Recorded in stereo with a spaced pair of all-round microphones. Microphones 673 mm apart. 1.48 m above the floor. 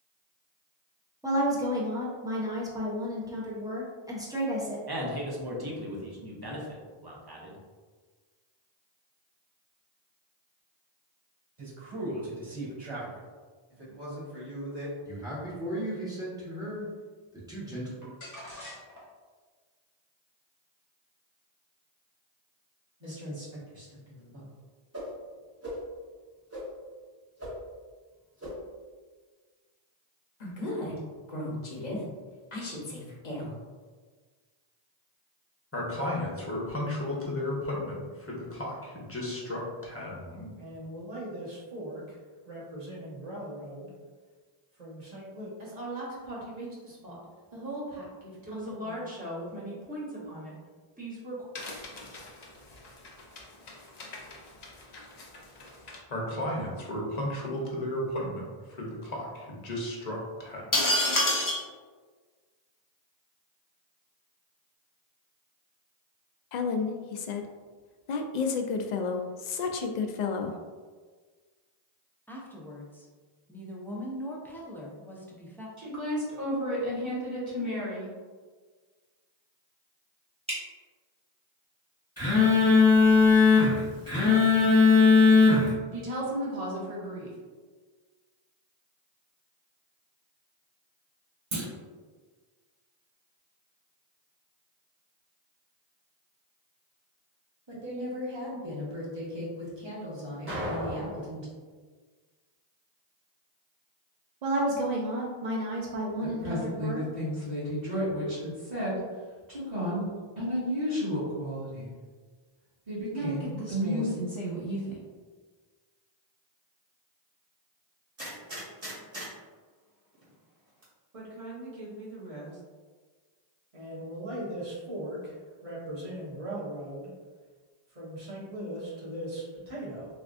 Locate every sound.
1.2 s a woman speaking: 5° right (ahead or behind), 0.7 m
4.9 s a man speaking: 35° right (ahead or behind), 0.7 m
11.6 s a man speaking: 55° right (ahead or behind), 2.0 m
13.7 s a man speaking: 35° right (ahead or behind), 1.3 m
15.1 s a man speaking: 5° right (ahead or behind), 1.0 m
18.0 s crumpling: 30° left (ahead or behind), 0.8 m
23.0 s a man speaking: 40° right (ahead or behind), 1.4 m
24.9 s a whoosh: 20° right (ahead or behind), 0.9 m
30.4 s a woman speaking: 85° left, 1.0 m
35.7 s a man speaking: 20° left (ahead or behind), 0.7 m
40.6 s a man speaking: 70° right (ahead or behind), 1.1 m
45.6 s a woman speaking: 75° right (ahead or behind), 1.1 m
48.5 s a woman speaking: 15° right (ahead or behind), 0.9 m
51.5 s a crack: 75° left (ahead or behind), 0.7 m
56.1 s a man speaking: 75° left (ahead or behind), 0.8 m
60.7 s breaking glass: 30° left (ahead or behind), 0.6 m
66.5 s a woman speaking: 85° left, 0.6 m
72.3 s a woman speaking: 5° left (ahead or behind), 0.6 m
75.8 s a woman speaking: 25° right (ahead or behind), 1.4 m
80.5 s dripping: 10° right (ahead or behind), 0.8 m
82.2 s a phone buzzing: 20° left (ahead or behind), 1.1 m
85.9 s a woman speaking: 65° right (ahead or behind), 0.8 m
91.5 s a clunk: 85° right, 1.1 m
97.7 s a woman speaking: 40° right (ahead or behind), 1.0 m
100.5 s an explosion: 20° right (ahead or behind), 1.2 m
104.4 s a woman speaking: 75° right (ahead or behind), 0.6 m
106.2 s a woman speaking: 85° right, 2.0 m
113.1 s a woman speaking: 40° left (ahead or behind), 1.0 m
118.2 s a gunshot: 55° right (ahead or behind), 1.2 m
121.1 s a woman speaking: 55° right (ahead or behind), 1.1 m
123.7 s a man speaking: 55° right (ahead or behind), 1.3 m